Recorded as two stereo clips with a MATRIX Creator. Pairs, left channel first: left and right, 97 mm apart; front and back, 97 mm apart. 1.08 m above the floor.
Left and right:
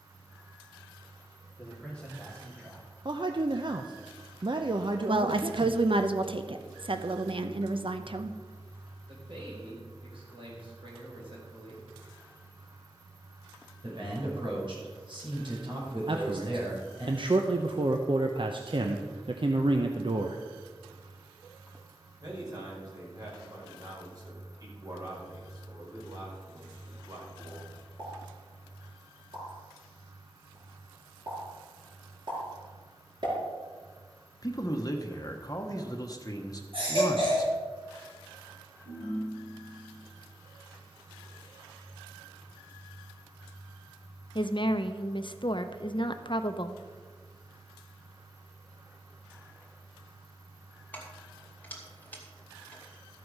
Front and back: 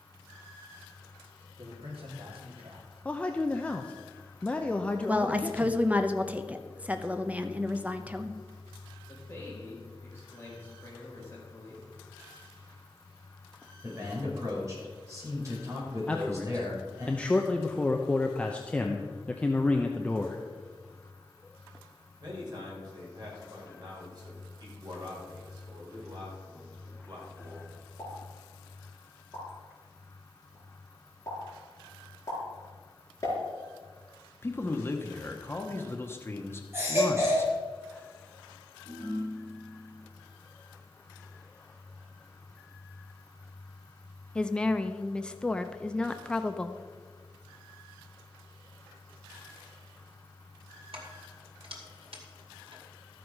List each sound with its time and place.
1.6 s a man speaking: straight behind, 2.5 m
3.0 s a man speaking: 75° right, 0.6 m
5.1 s a woman speaking: 105° right, 0.8 m
9.1 s a man speaking: 65° right, 4.5 m
13.8 s a man speaking: 125° right, 5.5 m
16.1 s a man speaking: 75° right, 0.7 m
22.2 s a man speaking: 135° right, 5 m
28.0 s a pop: 55° right, 4.5 m
34.4 s a man speaking: 60° left, 1.0 m
36.7 s a baby crying: 115° right, 6 m
38.9 s a ringtone: 80° right, 4.5 m
44.4 s a woman speaking: 80° left, 0.7 m
50.9 s keys jangling: 160° left, 2.5 m